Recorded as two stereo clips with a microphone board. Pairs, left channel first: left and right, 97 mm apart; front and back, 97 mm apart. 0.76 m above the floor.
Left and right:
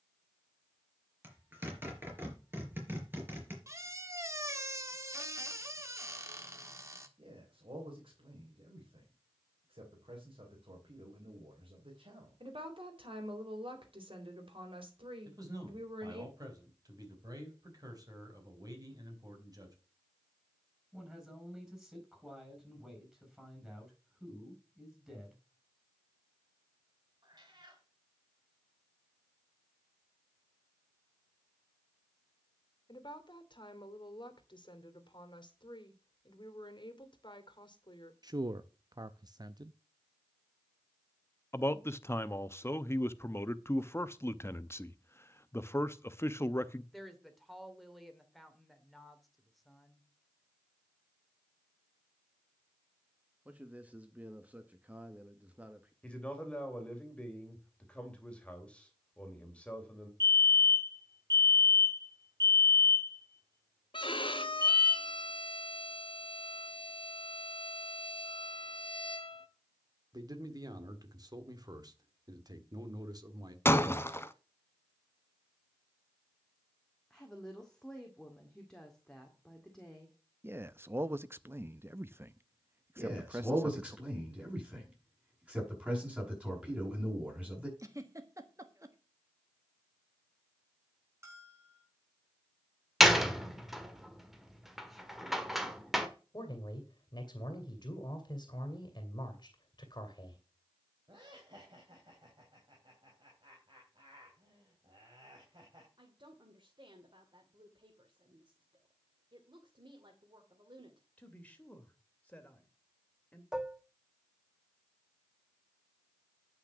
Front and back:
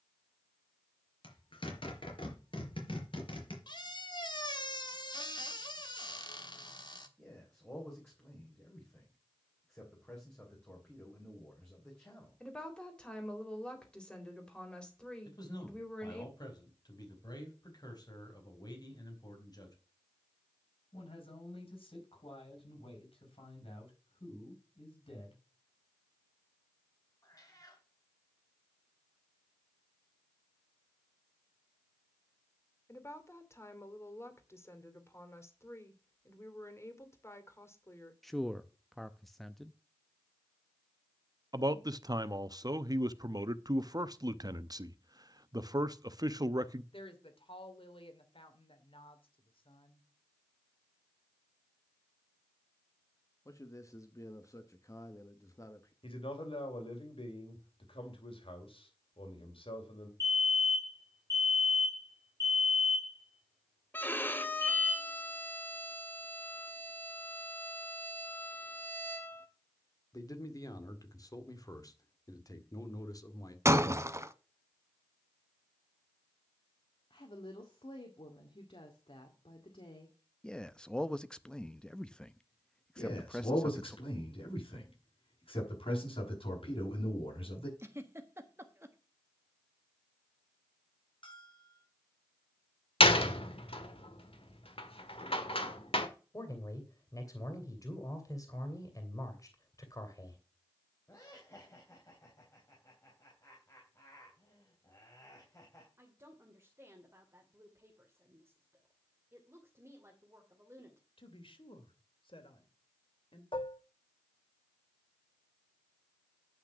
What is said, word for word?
Yes, always explained everything, except the presence of the torpedo in the waters of the channel. At about that time, a little luck descended upon us three, It was and we known were by all enabled. present to be the brave precursor of a weighty and important judgment. One has only to sit quiet and wait to find out who is dead. At about that time, a little luck descended upon us three, and we were enabled to buy costlier. Sure, Park assented. About this time also, he was promoted to a first lieutenancy, the first official recognition. There is the tall lily in the fountain that nods to the sun. Much of this has been of such a kind that it does not appear. He did not allow a living being to come to his house, only himself and the... They did me the honor to consult me first and to take no notice of my... I have a little slave woman who does that by the day. Yes, all was explained, everything, except yes, the presence all was of the explained, everything, except the presence of the torpedo in the waters of the... Accordingly, next morning he drew off his army and marched to Carhaix. I don't understand about that blue paper, said Missus Bill. It looks to me like the work of a lunatic. To be sure, said I. And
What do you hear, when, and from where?
1.2 s a zipper: 20° right, 4.5 m
3.7 s a squeak: 35° right, 1.4 m
7.2 s a man speaking: 65° right, 3.5 m
12.4 s a woman speaking: 80° right, 4 m
15.2 s a man speaking: 45° right, 4.5 m
20.9 s a man speaking: 5° right, 6.5 m
27.2 s a cat meowing: 50° right, 4 m
32.9 s a woman speaking: 60° left, 2 m
38.2 s a man speaking: 85° right, 0.5 m
41.5 s a man speaking: 145° left, 0.7 m
46.9 s a woman speaking: straight ahead, 2.5 m
53.5 s a man speaking: 25° right, 1.2 m
56.0 s a man speaking: 15° left, 3 m
60.2 s a fire alarm: 55° right, 4 m
63.9 s a violin: 70° left, 1.1 m
70.1 s a man speaking: 45° right, 1.9 m
73.7 s breaking glass: 140° left, 0.8 m
77.1 s a woman speaking: 5° left, 2 m
80.4 s a man speaking: 70° right, 0.6 m
83.0 s a man speaking: 15° right, 7 m
87.8 s a giggle: 130° right, 1.3 m
91.2 s a bell: 30° right, 5 m
93.0 s a door slam: straight ahead, 1.5 m
96.3 s a man speaking: 50° left, 2.5 m
101.1 s laughter: 55° right, 3.5 m
106.0 s a woman speaking: 120° right, 2.5 m
111.2 s a man speaking: 15° left, 2.5 m
113.5 s dishes clattering: 5° right, 0.8 m